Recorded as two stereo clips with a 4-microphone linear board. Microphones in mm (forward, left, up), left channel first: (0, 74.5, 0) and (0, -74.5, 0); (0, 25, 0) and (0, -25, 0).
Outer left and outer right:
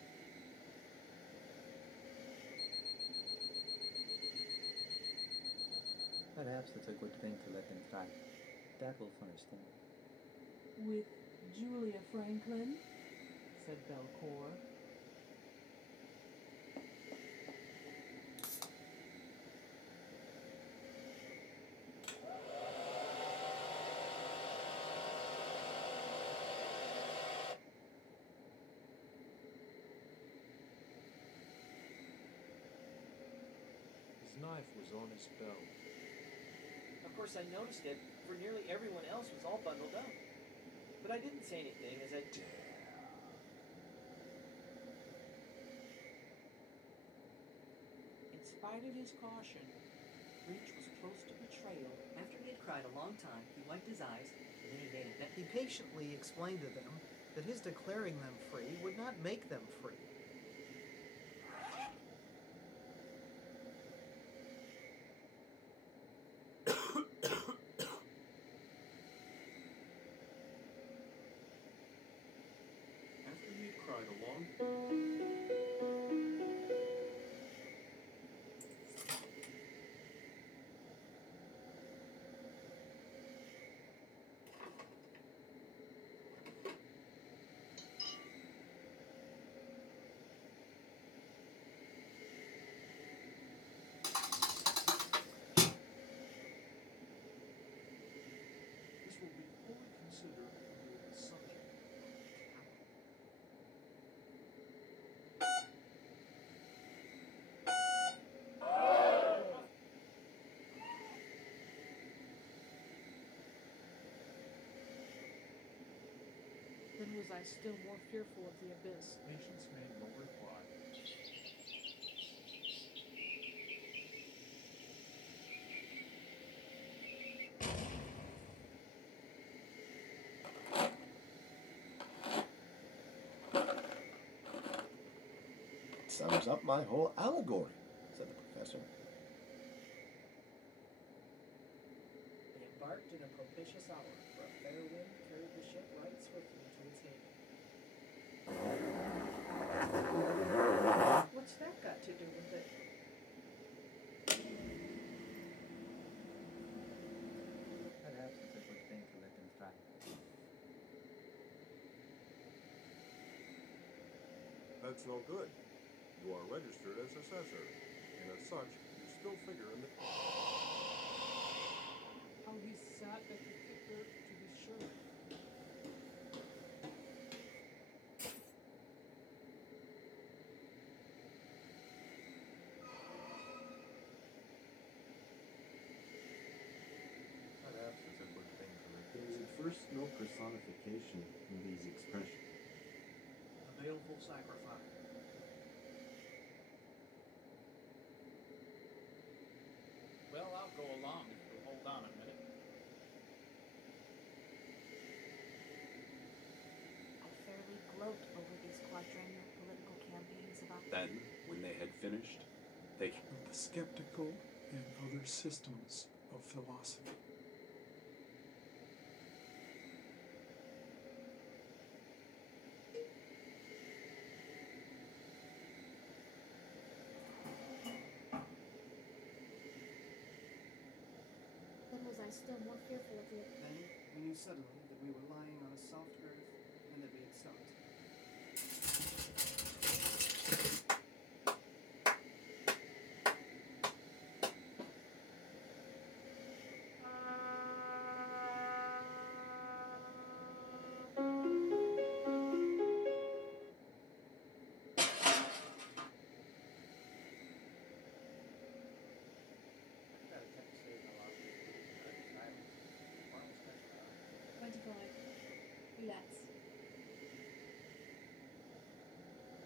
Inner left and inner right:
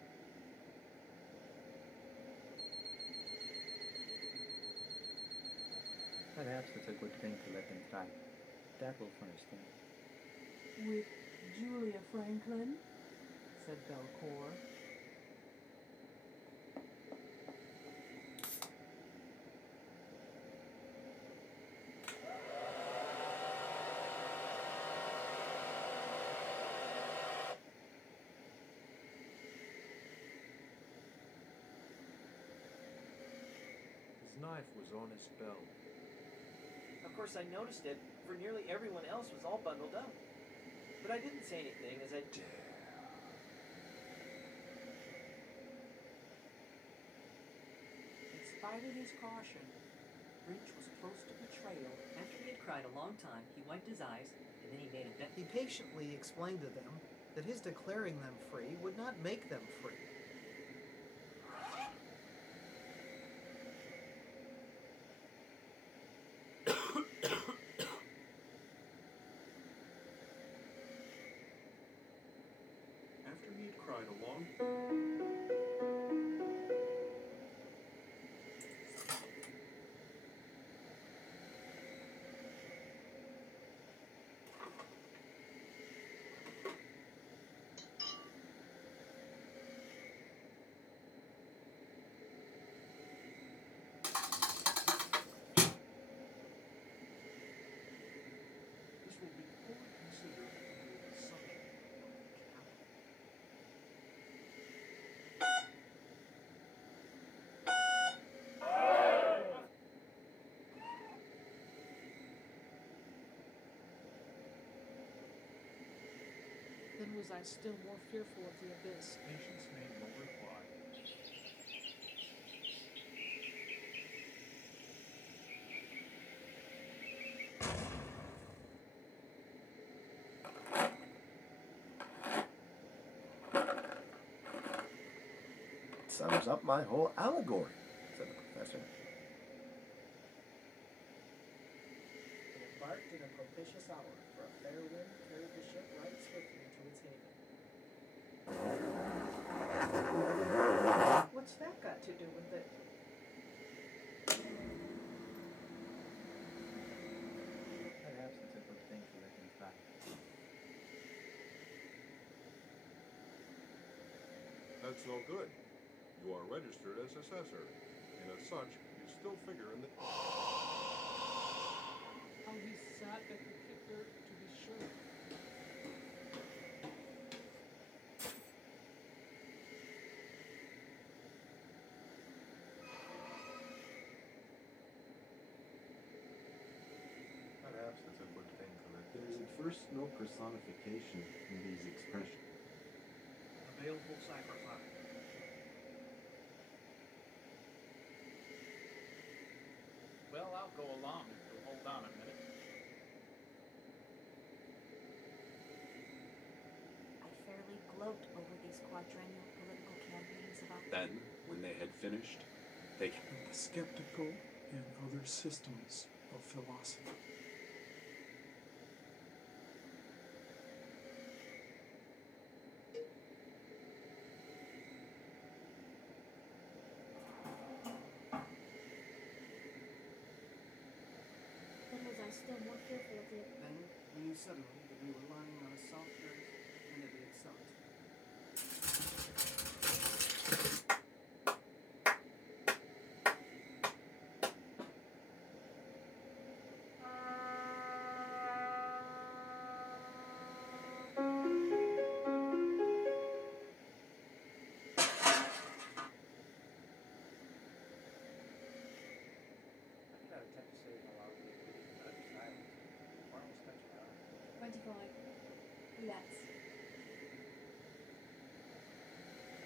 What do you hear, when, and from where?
2.6 s an alarm clock: 15° right (ahead or behind), 2 m
6.3 s a man speaking: 30° right (ahead or behind), 0.5 m
10.8 s a woman speaking: 30° right (ahead or behind), 0.6 m
16.5 s knocking: 55° left (ahead or behind), 0.8 m
18.4 s a pop: 25° left (ahead or behind), 0.6 m
22.0 s a hair dryer: 35° left (ahead or behind), 0.9 m
34.2 s a man speaking: 35° left (ahead or behind), 0.5 m
37.0 s a man speaking: 55° right (ahead or behind), 1.9 m
42.3 s whispering: 25° right (ahead or behind), 0.6 m
48.3 s a woman speaking: 45° right (ahead or behind), 0.8 m
52.1 s a man speaking: 20° right (ahead or behind), 1.6 m
55.4 s a man speaking: centre (ahead or behind), 0.6 m
61.3 s a zipper: 15° right (ahead or behind), 2.5 m
66.7 s a cough: 20° right (ahead or behind), 0.7 m
73.2 s a man speaking: 35° right (ahead or behind), 1.0 m
74.6 s a piano: 50° right (ahead or behind), 0.5 m
78.6 s cutlery clinking: 55° right (ahead or behind), 1.2 m
84.5 s a drawer: 65° right (ahead or behind), 1.3 m
87.8 s cutlery clinking: 70° right (ahead or behind), 1.6 m
94.0 s a thud: 25° right (ahead or behind), 1.2 m
99.0 s a man speaking: 30° right (ahead or behind), 1.5 m
105.4 s a doorbell: 20° right (ahead or behind), 1.8 m
108.6 s a shout: 30° left (ahead or behind), 0.7 m
110.7 s a bird: 10° right (ahead or behind), 2 m
117.0 s a woman speaking: 10° left (ahead or behind), 0.5 m
119.3 s a man speaking: 15° left (ahead or behind), 0.9 m
120.9 s a bird: 35° left (ahead or behind), 0.9 m
127.6 s an explosion: 60° left (ahead or behind), 0.7 m
130.4 s a rattle: 35° left (ahead or behind), 0.5 m
136.1 s a man speaking: 40° right (ahead or behind), 0.6 m
142.5 s a man speaking: 60° right (ahead or behind), 1.9 m
148.5 s a zipper: 10° left (ahead or behind), 0.9 m
151.3 s a woman speaking: 60° right (ahead or behind), 1.6 m
154.3 s a door slam: 60° left (ahead or behind), 0.5 m
158.0 s a man speaking: centre (ahead or behind), 1.0 m
160.0 s a camera shutter: 60° right (ahead or behind), 1.5 m
164.8 s a man speaking: 15° right (ahead or behind), 0.7 m
170.0 s breathing: 60° right (ahead or behind), 1.1 m
172.4 s a woman speaking: 15° left (ahead or behind), 1.0 m
174.8 s footsteps: 45° right (ahead or behind), 1.3 m; by 177.6 s 5° right (ahead or behind), 1.6 m
178.2 s a gunshot: 65° right (ahead or behind), 2.5 m
182.8 s a squeak: 15° right (ahead or behind), 1.0 m
187.6 s a man speaking: 55° right (ahead or behind), 2.5 m
189.1 s a man speaking: 15° left (ahead or behind), 1.0 m
193.7 s a man speaking: 30° right (ahead or behind), 2 m
200.3 s a man speaking: 30° left (ahead or behind), 1.1 m
207.2 s a woman speaking: 10° left (ahead or behind), 0.7 m
210.9 s a man speaking: 10° right (ahead or behind), 1.2 m
213.3 s a man speaking: centre (ahead or behind), 1.0 m
217.0 s a whoosh: 65° right (ahead or behind), 0.9 m
222.9 s a cowbell: 15° right (ahead or behind), 1.8 m
227.2 s a drawer: 60° right (ahead or behind), 2 m
231.9 s a woman speaking: 20° left (ahead or behind), 0.9 m
233.6 s a man speaking: 25° right (ahead or behind), 1.8 m
238.6 s crumpling: 65° right (ahead or behind), 2 m
240.9 s a clap: 30° right (ahead or behind), 1.9 m
244.8 s a snare drum: 45° right (ahead or behind), 1.8 m
247.0 s a trumpet: 55° right (ahead or behind), 1.3 m
251.2 s a piano: 45° right (ahead or behind), 1.0 m
255.0 s crushing: 55° right (ahead or behind), 1.1 m
260.1 s a man speaking: 65° right (ahead or behind), 1.6 m
264.6 s a woman speaking: 45° left (ahead or behind), 1.1 m